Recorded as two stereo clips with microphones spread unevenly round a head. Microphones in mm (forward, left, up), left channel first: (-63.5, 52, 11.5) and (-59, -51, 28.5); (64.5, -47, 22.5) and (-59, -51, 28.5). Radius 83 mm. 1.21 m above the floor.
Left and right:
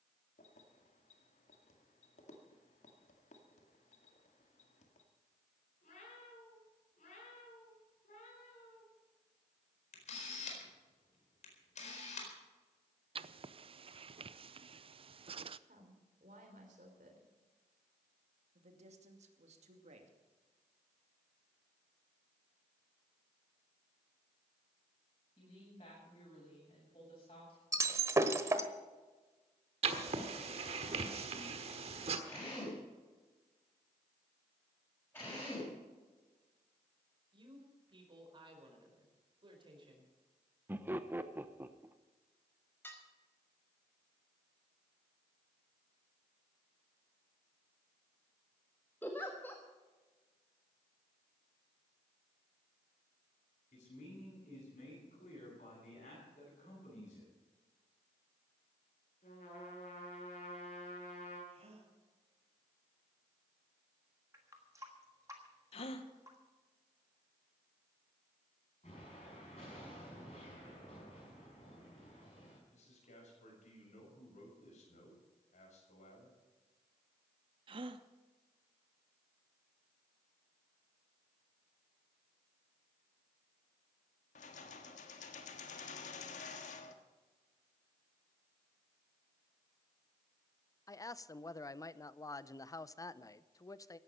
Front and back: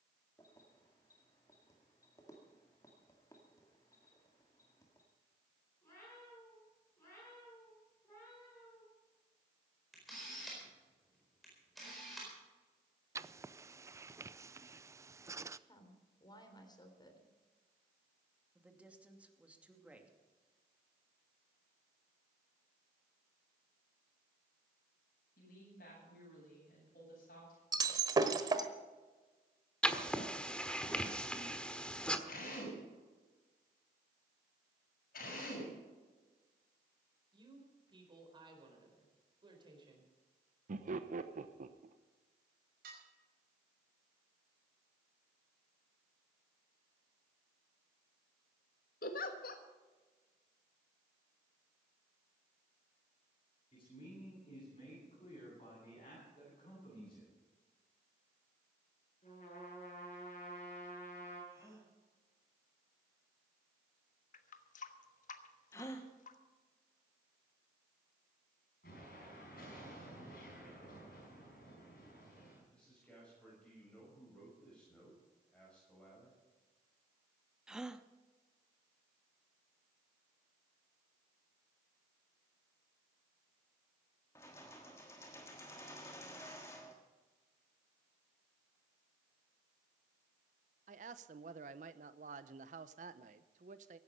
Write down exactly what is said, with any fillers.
How? Why am I so good? The distance was too great. Its meaning is made clear by the act that accompanies it. This is Casper. Do you know who wrote this note? Asked the lad. I asked them whether I might not lodge in the house that night, to which they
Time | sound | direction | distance
0.4 | keys jangling | 75° left | 2 m
5.8 | a cat meowing | 80° left | 8 m
9.9 | a camera shutter | 90° left | 4.5 m
13.2 | writing | 115° right | 0.6 m
15.7 | a woman speaking | 55° right | 3.5 m
18.6 | a woman speaking | 100° right | 2.5 m
25.4 | a woman speaking | 35° left | 9 m
27.7 | breaking glass | 130° right | 1.3 m
29.8 | writing | 80° right | 1.4 m
32.3 | a drill | 15° left | 6 m
37.3 | a man speaking | 125° right | 4.5 m
40.7 | laughter | 160° right | 0.9 m
42.8 | dishes clattering | 165° left | 5 m
49.0 | a giggle | 15° left | 1.5 m
53.7 | a man speaking | 65° left | 9 m
59.2 | a trumpet | 55° left | 8.5 m
61.5 | a gasp | 110° right | 5.5 m
64.3 | a running tap | 15° right | 1.2 m
65.7 | a gasp | 70° left | 1.2 m
68.8 | an explosion | 35° left | 6 m
72.7 | a man speaking | 85° left | 7 m
77.7 | a gasp | 95° right | 0.8 m
84.3 | keys jangling | 80° left | 1.3 m
90.9 | a man speaking | 145° left | 0.7 m